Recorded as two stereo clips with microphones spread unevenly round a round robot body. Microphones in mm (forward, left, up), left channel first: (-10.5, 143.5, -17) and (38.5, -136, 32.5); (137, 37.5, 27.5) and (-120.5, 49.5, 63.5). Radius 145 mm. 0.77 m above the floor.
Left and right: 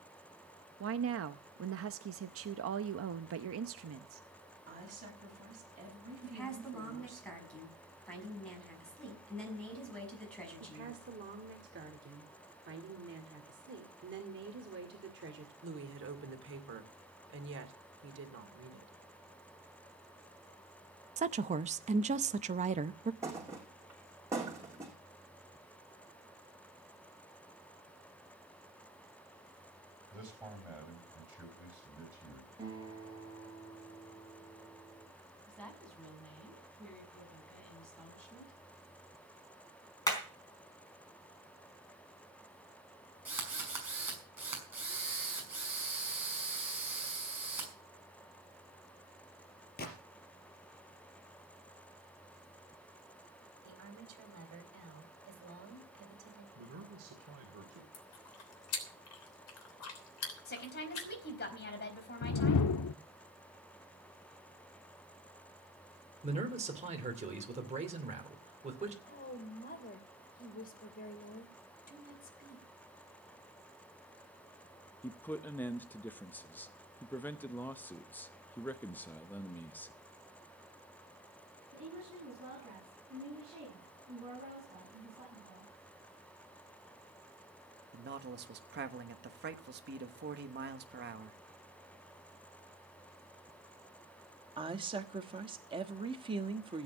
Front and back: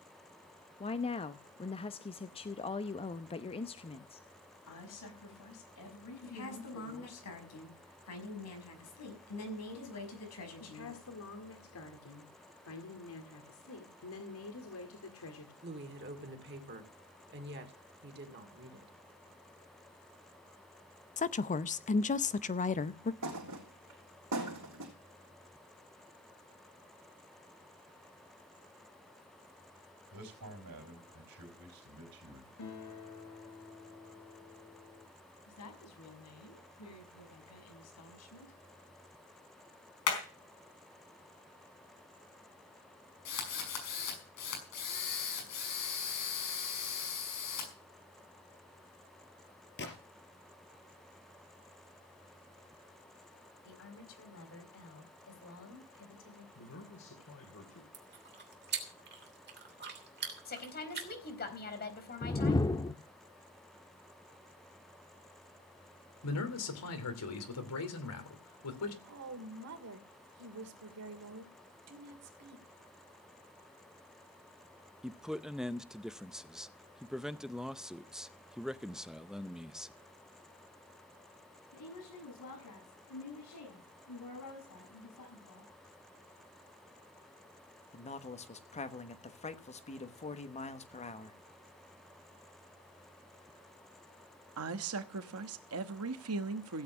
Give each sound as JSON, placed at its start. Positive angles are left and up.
{"t": 0.8, "sound": "a woman speaking", "azimuth_deg": -50, "distance_m": 0.6}
{"t": 4.7, "sound": "a woman speaking", "azimuth_deg": -20, "distance_m": 5.5}
{"t": 6.2, "sound": "a woman speaking", "azimuth_deg": 15, "distance_m": 6.0}
{"t": 10.6, "sound": "a woman speaking", "azimuth_deg": -30, "distance_m": 2.0}
{"t": 15.6, "sound": "a woman speaking", "azimuth_deg": -130, "distance_m": 1.9}
{"t": 21.2, "sound": "a woman speaking", "azimuth_deg": -15, "distance_m": 0.7}
{"t": 23.2, "sound": "a thud", "azimuth_deg": -155, "distance_m": 3.0}
{"t": 30.1, "sound": "a man speaking", "azimuth_deg": -165, "distance_m": 3.5}
{"t": 32.6, "sound": "a guitar", "azimuth_deg": -5, "distance_m": 9.0}
{"t": 35.5, "sound": "a woman speaking", "azimuth_deg": 15, "distance_m": 5.0}
{"t": 40.1, "sound": "hammering", "azimuth_deg": 25, "distance_m": 4.0}
{"t": 43.2, "sound": "a drill", "azimuth_deg": 5, "distance_m": 5.5}
{"t": 49.8, "sound": "a gunshot", "azimuth_deg": 45, "distance_m": 4.0}
{"t": 53.6, "sound": "a woman speaking", "azimuth_deg": -40, "distance_m": 3.5}
{"t": 56.5, "sound": "a man speaking", "azimuth_deg": -35, "distance_m": 2.5}
{"t": 57.9, "sound": "chewing", "azimuth_deg": 130, "distance_m": 3.0}
{"t": 60.5, "sound": "a woman speaking", "azimuth_deg": 45, "distance_m": 4.0}
{"t": 62.2, "sound": "a whoosh", "azimuth_deg": 75, "distance_m": 0.6}
{"t": 66.2, "sound": "a man speaking", "azimuth_deg": -10, "distance_m": 3.0}
{"t": 69.0, "sound": "a woman speaking", "azimuth_deg": 160, "distance_m": 2.5}
{"t": 75.0, "sound": "a man speaking", "azimuth_deg": 70, "distance_m": 0.6}
{"t": 81.7, "sound": "a woman speaking", "azimuth_deg": -10, "distance_m": 8.0}
{"t": 87.9, "sound": "a man speaking", "azimuth_deg": -35, "distance_m": 1.3}
{"t": 94.6, "sound": "a woman speaking", "azimuth_deg": -155, "distance_m": 1.2}